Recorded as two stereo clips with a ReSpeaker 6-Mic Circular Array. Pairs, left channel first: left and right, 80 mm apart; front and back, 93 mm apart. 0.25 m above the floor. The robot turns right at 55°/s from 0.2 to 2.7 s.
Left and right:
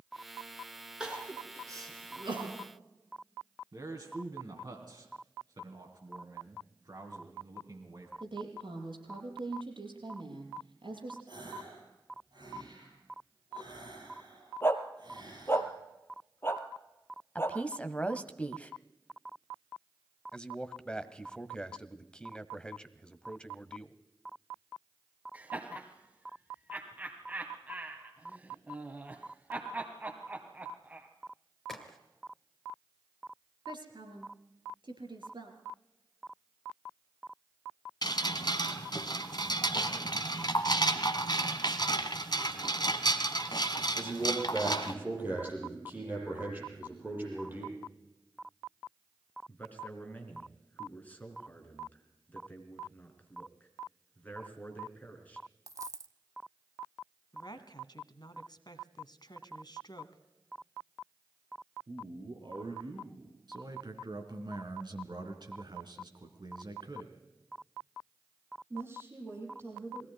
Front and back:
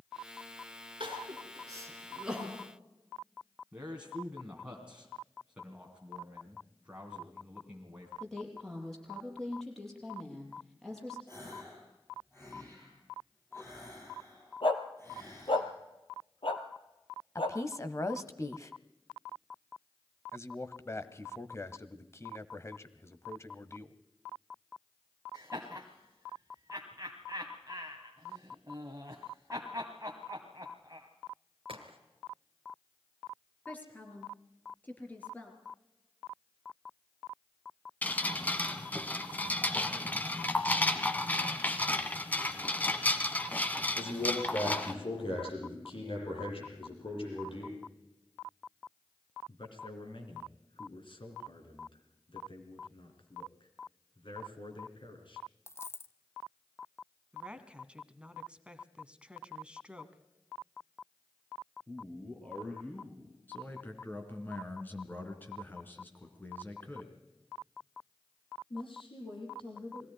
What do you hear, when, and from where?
1.0 s crying: 170° right, 4 m; by 2.5 s 85° right, 4 m
3.7 s a man speaking: 105° right, 2.5 m
8.2 s a woman speaking: 85° right, 6 m
11.3 s a gasp: 65° right, 6.5 m
14.6 s a dog barking: 30° left, 1.5 m
17.4 s a woman speaking: 25° left, 1.1 m
20.3 s a man speaking: 20° left, 1.1 m
25.3 s laughter: 150° right, 1.6 m
31.7 s a crack: 175° left, 2.5 m
33.7 s a woman speaking: 75° right, 3.5 m
38.0 s dripping: 70° left, 1.3 m
44.0 s a man speaking: 20° right, 8.5 m
49.5 s a man speaking: 20° left, 3.5 m
55.7 s a dropped coin: 55° right, 0.7 m
57.3 s a woman speaking: 105° left, 1.7 m
61.9 s a man speaking: 75° right, 4 m
63.5 s a man speaking: 70° right, 3 m
68.7 s a woman speaking: 25° right, 6.5 m